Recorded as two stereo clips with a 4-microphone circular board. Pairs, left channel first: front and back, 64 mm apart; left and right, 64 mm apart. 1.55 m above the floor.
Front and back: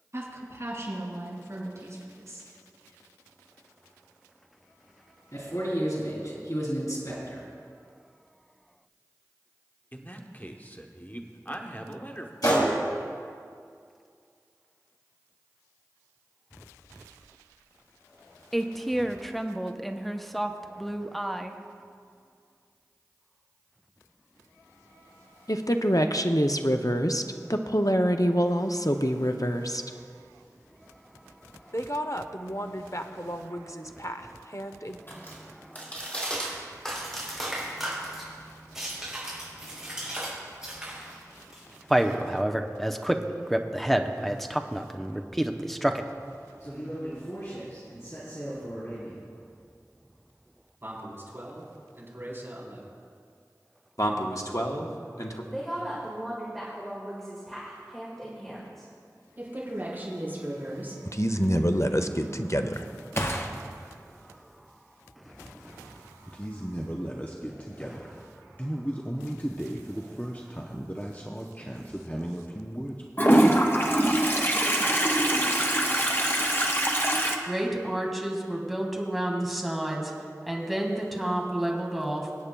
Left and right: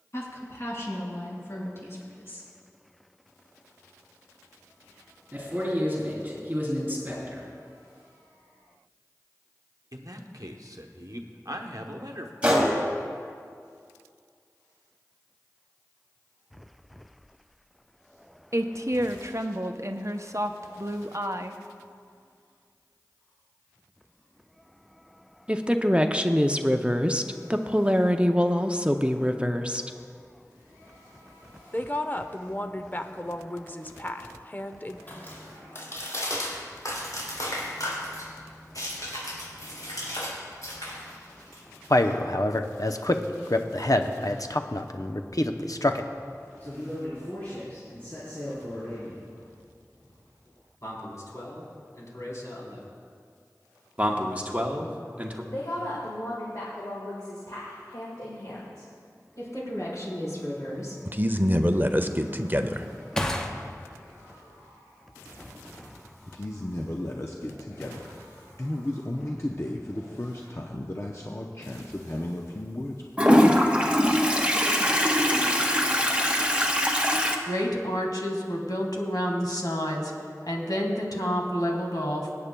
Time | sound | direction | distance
0.1 | a woman speaking | 135° left | 2.5 m
5.3 | a man speaking | 25° right | 3.5 m
9.9 | a man speaking | 65° right | 0.9 m
12.4 | a gunshot | 15° right | 2 m
18.5 | a woman speaking | 90° right | 0.6 m
25.5 | a woman speaking | 15° right | 0.5 m
31.7 | a woman speaking | 35° left | 0.6 m
35.1 | footsteps | 40° left | 2.5 m
41.9 | a man speaking | 85° left | 0.6 m
46.6 | a man speaking | 35° left | 3.5 m
50.8 | a man speaking | 125° left | 3.5 m
54.0 | a man speaking | 20° right | 1.0 m
55.5 | a woman speaking | 80° left | 1.8 m
59.4 | a woman speaking | 120° left | 4 m
61.0 | a man speaking | 35° right | 0.5 m
63.2 | a gunshot | 15° left | 0.8 m
66.3 | a man speaking | 60° left | 0.6 m
73.2 | a toilet flushing | 25° right | 0.9 m
77.5 | a woman speaking | 90° left | 1.7 m